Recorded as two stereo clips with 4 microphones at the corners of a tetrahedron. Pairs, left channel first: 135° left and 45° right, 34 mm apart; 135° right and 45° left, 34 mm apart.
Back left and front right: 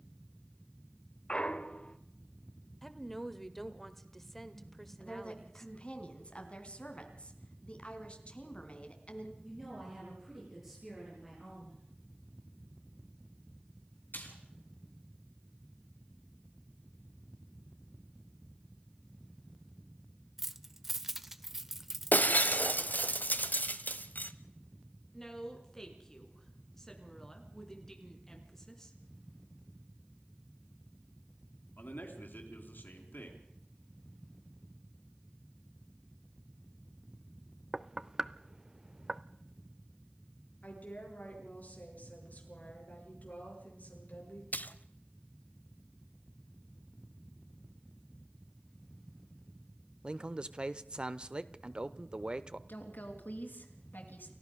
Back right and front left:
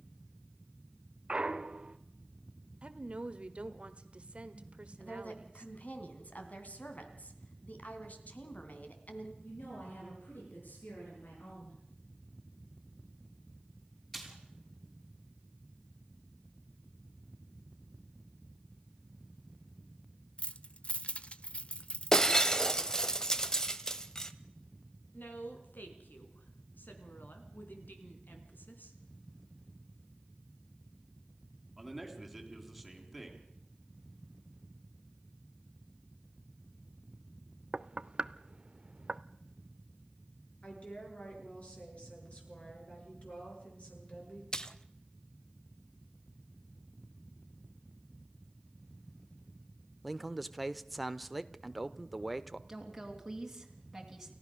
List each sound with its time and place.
1.3 s a clunk: 95° left, 1.0 m
2.8 s a woman speaking: 60° left, 1.6 m
5.0 s a woman speaking: 170° right, 3 m
9.4 s a woman speaking: 125° right, 9 m
14.1 s a splash: 140° left, 4.5 m
20.4 s keys jangling: 120° right, 0.6 m
22.1 s breaking glass: 155° left, 1.1 m
25.1 s a woman speaking: 145° right, 4 m
31.8 s a man speaking: 135° left, 4 m
37.7 s knocking: 15° left, 0.6 m
40.6 s a woman speaking: 175° left, 8 m
44.5 s a splash: 155° left, 0.7 m
50.0 s a man speaking: 45° right, 0.8 m
52.7 s a woman speaking: 135° left, 3.5 m